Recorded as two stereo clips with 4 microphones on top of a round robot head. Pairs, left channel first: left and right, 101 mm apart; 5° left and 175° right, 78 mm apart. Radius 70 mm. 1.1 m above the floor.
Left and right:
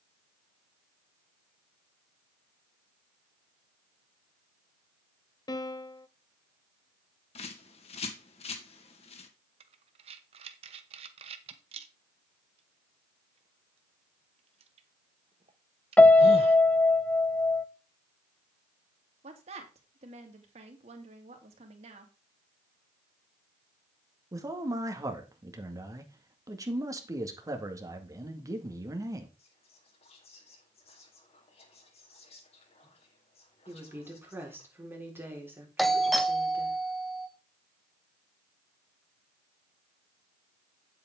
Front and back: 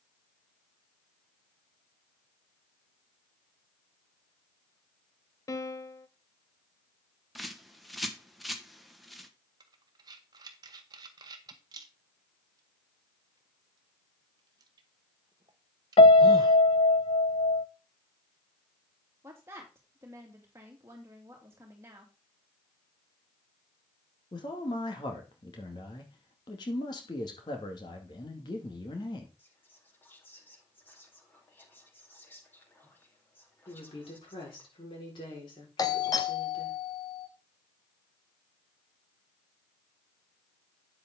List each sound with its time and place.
5.5 s a piano: 45° left, 0.6 m
7.3 s a bird: 95° left, 1.6 m
9.6 s breathing: 125° right, 0.9 m
16.0 s a piano: 10° left, 0.6 m
19.2 s a woman speaking: 110° right, 2 m
24.3 s a man speaking: 35° right, 2.0 m
29.4 s whispering: 70° left, 4 m
33.7 s a woman speaking: 20° right, 4 m
35.8 s a doorbell: straight ahead, 1.2 m